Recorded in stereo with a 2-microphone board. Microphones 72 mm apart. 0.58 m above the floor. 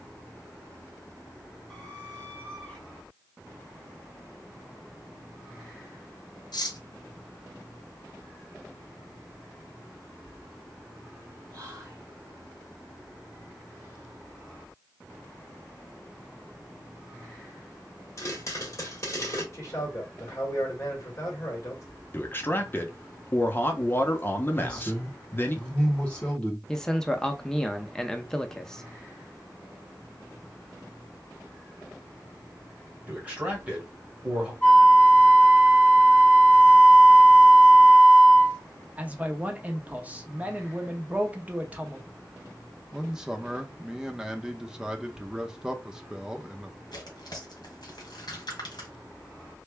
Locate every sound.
1.7 s a squeak: 15° left (ahead or behind), 1.6 m
6.5 s cutlery clinking: 70° left (ahead or behind), 0.8 m
11.5 s whispering: 45° right (ahead or behind), 1.6 m
18.2 s a pop: 45° left (ahead or behind), 2 m
19.5 s a man speaking: 45° left (ahead or behind), 2 m
22.1 s a man speaking: 30° left (ahead or behind), 0.7 m
24.6 s a man speaking: 15° left (ahead or behind), 1.7 m
26.7 s a man speaking: 10° left (ahead or behind), 0.6 m
33.1 s a man speaking: 20° right (ahead or behind), 2 m
34.6 s a flute: 20° left (ahead or behind), 1.2 m
39.0 s a man speaking: 20° right (ahead or behind), 0.7 m
42.9 s a man speaking: 10° right (ahead or behind), 0.6 m
46.9 s tearing paper: 70° left (ahead or behind), 1.7 m